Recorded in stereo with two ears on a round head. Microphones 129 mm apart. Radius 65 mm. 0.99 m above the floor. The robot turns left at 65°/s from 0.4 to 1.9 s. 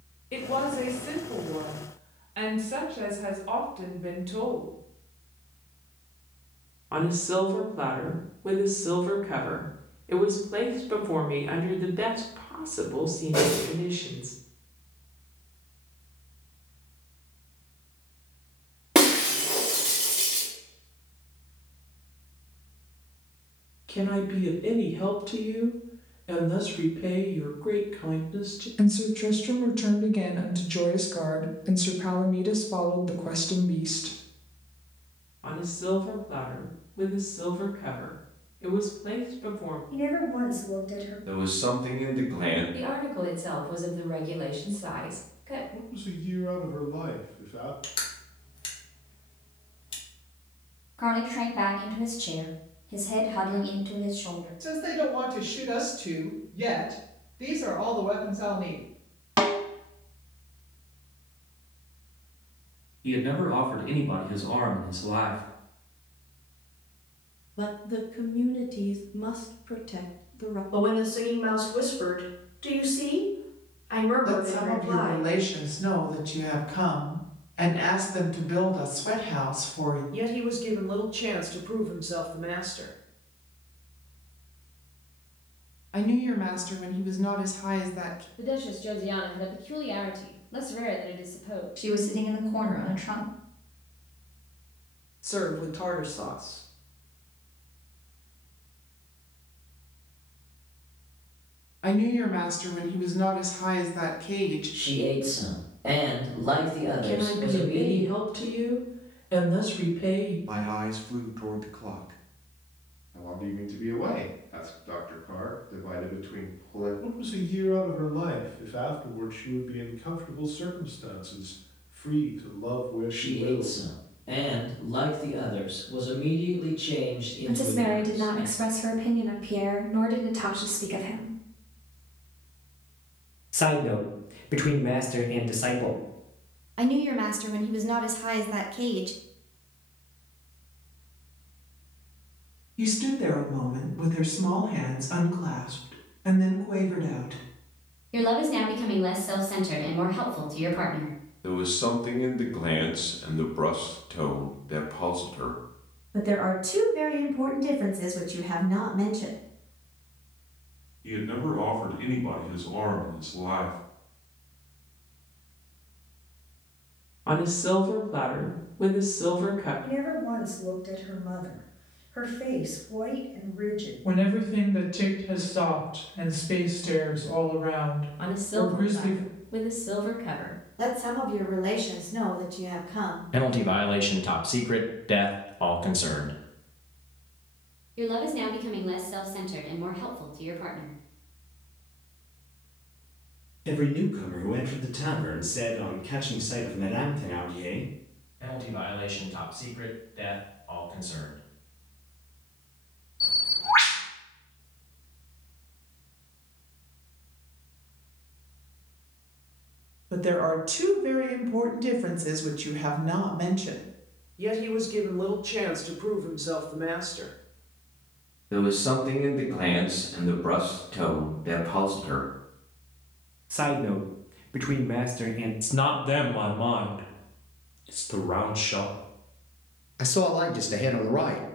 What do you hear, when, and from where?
0.3 s a woman speaking: 55° left, 1.1 m; by 4.8 s 45° right, 1.1 m
6.9 s a woman speaking: 15° right (ahead or behind), 0.8 m
13.3 s a whoosh: 20° left (ahead or behind), 1.9 m
18.9 s breaking glass: 5° right (ahead or behind), 1.3 m
23.9 s a woman speaking: 20° left (ahead or behind), 1.3 m
28.8 s a woman speaking: 5° left (ahead or behind), 0.7 m
35.4 s a woman speaking: 70° left (ahead or behind), 1.7 m
39.9 s a woman speaking: 55° left (ahead or behind), 1.3 m
41.3 s a man speaking: 40° right (ahead or behind), 1.0 m
42.7 s a woman speaking: 30° right (ahead or behind), 1.5 m
45.7 s a man speaking: 70° left (ahead or behind), 1.2 m
47.8 s crushing: 35° left (ahead or behind), 0.7 m
51.0 s a woman speaking: 20° left (ahead or behind), 1.0 m
54.6 s a woman speaking: 30° right (ahead or behind), 1.3 m
59.4 s a snare drum: 20° right (ahead or behind), 1.2 m
63.0 s a man speaking: 65° left (ahead or behind), 1.4 m
67.6 s a woman speaking: 55° left (ahead or behind), 0.6 m
70.7 s a woman speaking: 70° left (ahead or behind), 1.4 m
74.2 s a woman speaking: 80° left, 1.6 m
80.1 s a woman speaking: 45° right (ahead or behind), 0.9 m
85.9 s a woman speaking: 50° left (ahead or behind), 0.6 m
88.4 s a woman speaking: 50° left (ahead or behind), 0.5 m
91.8 s a woman speaking: 60° left (ahead or behind), 1.2 m
95.2 s a woman speaking: 15° left (ahead or behind), 0.7 m
101.8 s a woman speaking: 70° left (ahead or behind), 0.9 m
104.7 s a man speaking: 10° right (ahead or behind), 1.5 m
107.0 s a woman speaking: 15° left (ahead or behind), 1.6 m
110.5 s a man speaking: 30° right (ahead or behind), 0.6 m
113.1 s a man speaking: 40° left (ahead or behind), 1.8 m
117.0 s a man speaking: 80° left, 1.4 m
123.1 s a man speaking: 35° left (ahead or behind), 1.8 m
127.5 s a woman speaking: 50° right (ahead or behind), 0.8 m
133.5 s a man speaking: 55° left (ahead or behind), 0.8 m
136.8 s a woman speaking: 40° right (ahead or behind), 0.5 m
142.8 s a woman speaking: 5° left (ahead or behind), 1.3 m
148.1 s a woman speaking: centre (ahead or behind), 1.5 m
151.4 s a man speaking: 30° left (ahead or behind), 0.7 m
156.1 s a woman speaking: 15° right (ahead or behind), 1.0 m
161.0 s a man speaking: 30° left (ahead or behind), 1.6 m
167.3 s a woman speaking: 25° left (ahead or behind), 1.2 m
169.8 s a woman speaking: centre (ahead or behind), 1.5 m
174.0 s a woman speaking: 30° left (ahead or behind), 1.9 m
178.2 s a woman speaking: 50° left (ahead or behind), 0.9 m
180.8 s a woman speaking: 40° right (ahead or behind), 1.5 m
183.3 s a man speaking: 40° left (ahead or behind), 0.6 m
188.0 s a woman speaking: 40° right (ahead or behind), 0.8 m
193.7 s a man speaking: 65° left (ahead or behind), 1.8 m
198.4 s a man speaking: 30° left (ahead or behind), 1.9 m
203.2 s a bird: 20° left (ahead or behind), 1.8 m
210.1 s a woman speaking: 50° right (ahead or behind), 0.6 m
214.4 s a woman speaking: 25° right (ahead or behind), 0.7 m
218.5 s a man speaking: 10° left (ahead or behind), 0.8 m
223.5 s a man speaking: 10° right (ahead or behind), 0.5 m
225.6 s a man speaking: 40° left (ahead or behind), 0.6 m
230.0 s a man speaking: 45° left (ahead or behind), 0.5 m